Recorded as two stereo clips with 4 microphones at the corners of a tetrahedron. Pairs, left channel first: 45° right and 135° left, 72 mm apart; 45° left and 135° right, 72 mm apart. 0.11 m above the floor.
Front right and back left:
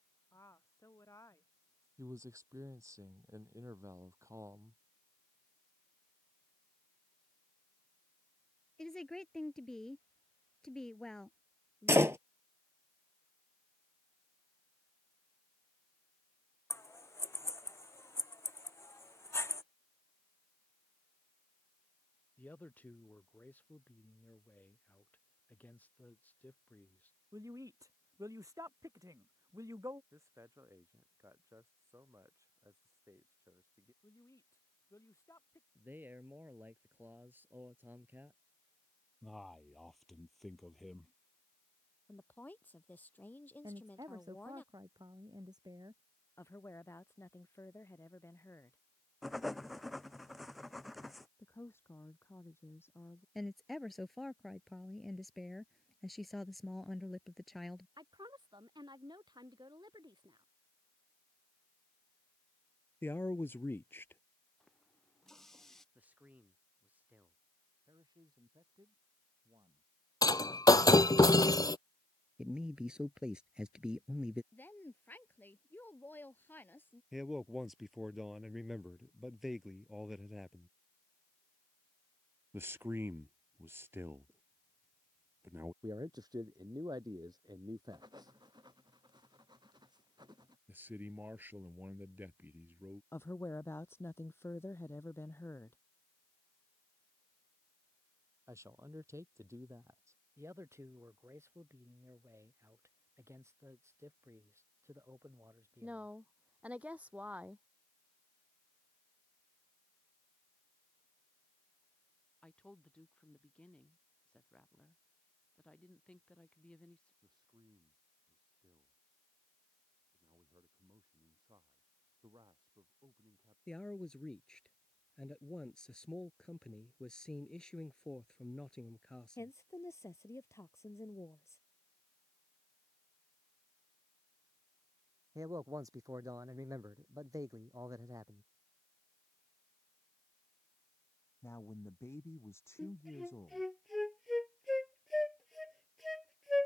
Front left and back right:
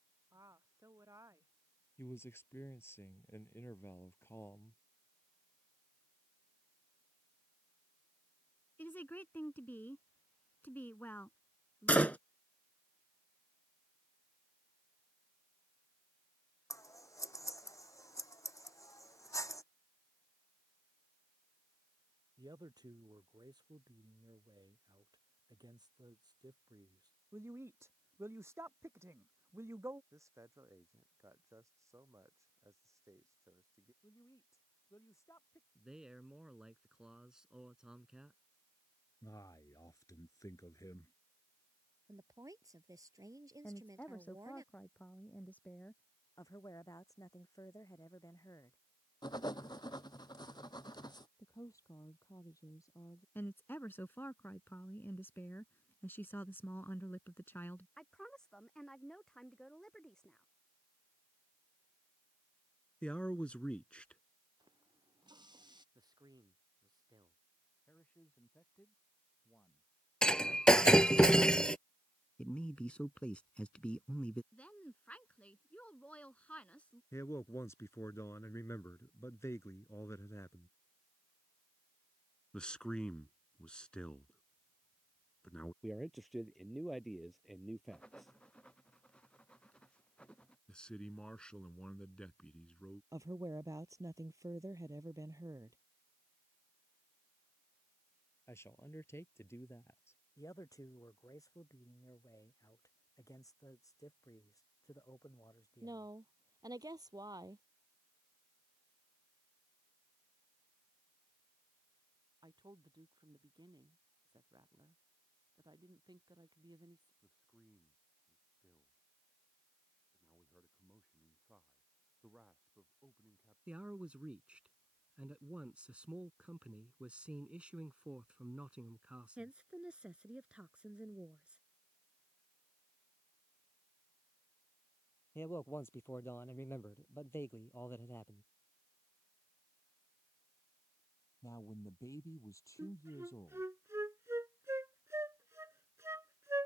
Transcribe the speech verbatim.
Ah, so would I. He was experiencing an interval of calm. It is a great thing to be, to be, well, The other two were gracefully beating their way out against the stiff breeze. Will you eat? Will you stop picketing? Will you go? This federal agent got just so much as the states chose to give. Will you eat? Will you stop picketing? They are more like the claws o' a tomcat. I often think of him. When the points of this strange instrument and it's ever are so worn far, out, cried Polly in despair. Of her whereabouts, nothing further had ever been heard. The Coast Guard cottages are... And it's ever so far, cried Polly in despair, as she saw the small underlip of the child. I promised them, and I've no time to go to Liberty's now. The hour was reached. The scream was still. Parishes infected? One. It may be so placed as to be only the... Then, frankly, your Royal Highness... He awoke once before dawn and remembered, but vaguely, all that had happened. The scream was stilled. But now we are interested in new ideas and new facts. The city marshal and one of the deputies wrote... Of her whereabouts, nothing further had ever been heard. I shall undertake to do that. The other two were gracefully beating their way out against the stiff breeze to the open waters beyond. No, and I guess why. I told the Duke from the beginning, said Rattler, that I didn't think that I could be of any... The scream was still. But now we heard a commotion inside, the rasp of opening cap... The hour was reached, and at once a small company was seen issuing forth from Nottingham Castle. Hence the necessity of tocsins in wars. He awoke once before dawn and remembered, but vaguely, all that had happened. Now when the baby was two years old...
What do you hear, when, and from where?
0.3 s a woman speaking: 90° right
2.0 s a man speaking: 95° left
8.8 s a woman speaking: 25° left
11.9 s a door slam: 105° left
16.7 s scissors: 5° left
22.4 s a man speaking: 115° right
27.3 s a woman speaking: 175° left
30.1 s a man speaking: straight behind
34.0 s a woman speaking: straight ahead
35.8 s a man speaking: 155° left
39.2 s a man speaking: 40° left
42.1 s a woman speaking: 110° right
43.6 s a woman speaking: 115° left
46.4 s a woman speaking: 5° left
49.2 s writing: 45° left
51.4 s a woman speaking: 10° left
53.4 s a woman speaking: 40° left
58.0 s a woman speaking: 125° left
63.0 s a man speaking: 20° right
64.6 s a running tap: 130° right
66.0 s a man speaking: 155° right
67.9 s a man speaking: 115° left
70.2 s breaking glass: 30° right
72.4 s a man speaking: 80° left
74.5 s a woman speaking: 10° right
77.1 s a man speaking: 50° left
82.5 s a man speaking: 115° left
85.8 s a man speaking: 135° left
87.9 s writing: 120° left
90.7 s a man speaking: 110° left
93.1 s a woman speaking: 100° right
98.5 s a man speaking: 95° left
100.4 s a man speaking: 85° left
105.8 s a woman speaking: 155° right
112.4 s a woman speaking: 120° right
117.2 s a man speaking: 145° left
123.7 s a man speaking: 100° right
129.4 s a woman speaking: 65° right
135.3 s a man speaking: 100° left
141.4 s a man speaking: 5° left
142.8 s a flute: 135° right